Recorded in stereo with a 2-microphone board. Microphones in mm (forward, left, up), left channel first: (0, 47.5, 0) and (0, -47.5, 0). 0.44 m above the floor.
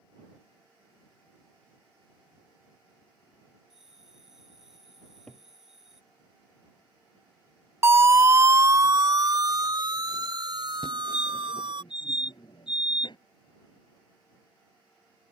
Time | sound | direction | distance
3.7 | a bell | 5° right (ahead or behind) | ?
5.0 | a cupboard door | 5° left (ahead or behind) | ?
7.8 | a siren | 25° right (ahead or behind) | ?
10.8 | a fire alarm | 55° left (ahead or behind) | ?